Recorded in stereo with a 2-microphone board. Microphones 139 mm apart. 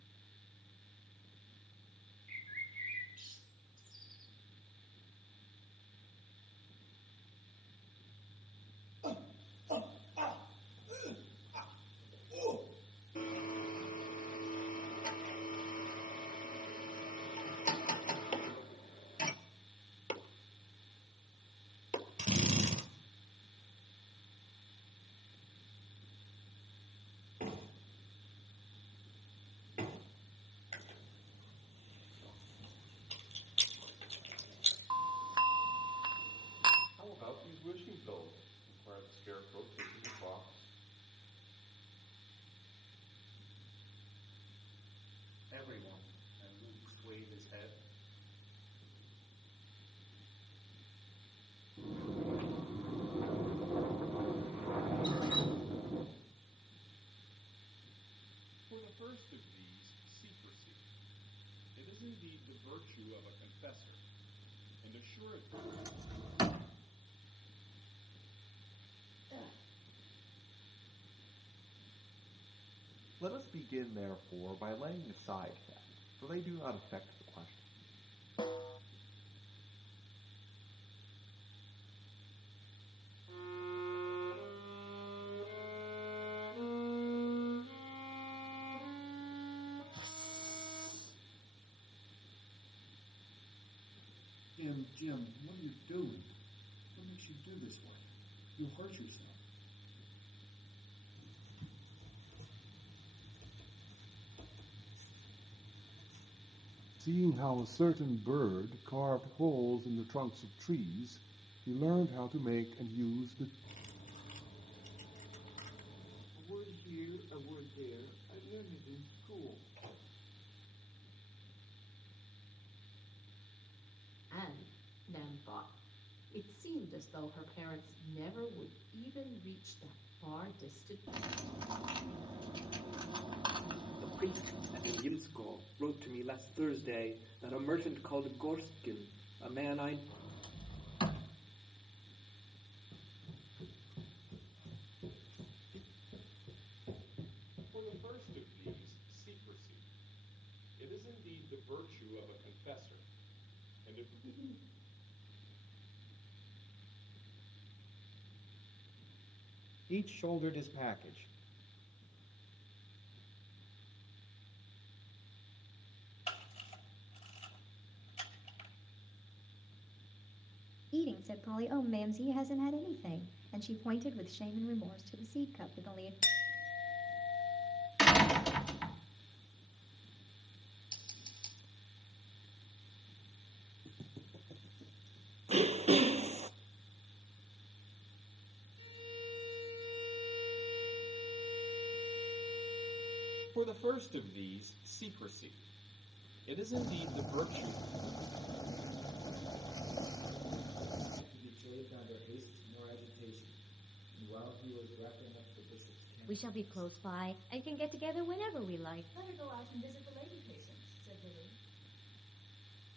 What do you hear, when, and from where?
2.3 s a bird: 85° right, 5.5 m
9.0 s a shout: 70° right (ahead or behind), 4.5 m
13.2 s a blender: 70° left (ahead or behind), 1.4 m
18.3 s chopping: 60° left (ahead or behind), 2 m
22.2 s a drill: 60° right (ahead or behind), 1.8 m
27.4 s a door slam: 80° right, 2.5 m
30.7 s chewing: 50° right (ahead or behind), 3.5 m
34.9 s a doorbell: 30° right (ahead or behind), 0.5 m
37.0 s a man speaking: 5° left (ahead or behind), 6.5 m
39.8 s a clap: 20° right (ahead or behind), 7 m
45.5 s a man speaking: 25° right (ahead or behind), 9.5 m
51.8 s snoring: 20° right (ahead or behind), 9 m
55.0 s dripping: 30° right (ahead or behind), 3 m
58.7 s a man speaking: 80° right, 2.5 m
65.5 s a sliding door: 30° right (ahead or behind), 2.5 m
69.3 s a gasp: 30° right (ahead or behind), 5 m
73.2 s a man speaking: 20° right (ahead or behind), 1.0 m
78.4 s a snare drum: 30° left (ahead or behind), 0.5 m
83.3 s a violin: 40° right (ahead or behind), 6.5 m
89.9 s a hiss: 35° right (ahead or behind), 0.7 m
94.6 s a man speaking: 70° left (ahead or behind), 3 m
101.2 s writing: 60° right (ahead or behind), 4 m
107.0 s a man speaking: 25° right (ahead or behind), 0.7 m
113.6 s cutlery clinking: 70° left (ahead or behind), 2.5 m
116.3 s a woman speaking: 50° left (ahead or behind), 3 m
119.8 s a microwave: 80° right, 3.5 m
124.3 s a woman speaking: 20° left (ahead or behind), 4 m
131.1 s cutlery clinking: 35° right (ahead or behind), 1.3 m
134.0 s a man speaking: 15° right (ahead or behind), 3 m
140.1 s a sliding door: 40° left (ahead or behind), 3 m
142.9 s running footsteps: 30° right (ahead or behind), 7 m; by 148.7 s 75° right (ahead or behind), 6.5 m
147.7 s a man speaking: 80° right, 3.5 m
154.1 s a giggle: 65° right (ahead or behind), 3 m
159.9 s a man speaking: 55° left (ahead or behind), 1.1 m
166.3 s a camera shutter: 45° left (ahead or behind), 5.5 m
170.9 s a woman speaking: centre (ahead or behind), 1.9 m
176.2 s a clink: 75° left (ahead or behind), 0.6 m
178.0 s a door slam: 5° left (ahead or behind), 1.6 m
180.9 s scissors: 35° left (ahead or behind), 3.5 m
183.8 s footsteps: 40° right (ahead or behind), 2.5 m; by 185.4 s 65° right (ahead or behind), 4 m
185.5 s throat clearing: 50° right (ahead or behind), 0.6 m
188.8 s a violin: 40° right (ahead or behind), 2.5 m
193.6 s a man speaking: 50° right (ahead or behind), 1.8 m
196.7 s boiling: 25° left (ahead or behind), 1.7 m
201.3 s a man speaking: 60° right (ahead or behind), 7 m
206.3 s a woman speaking: 10° left (ahead or behind), 1.3 m
209.1 s a woman speaking: 25° right (ahead or behind), 5 m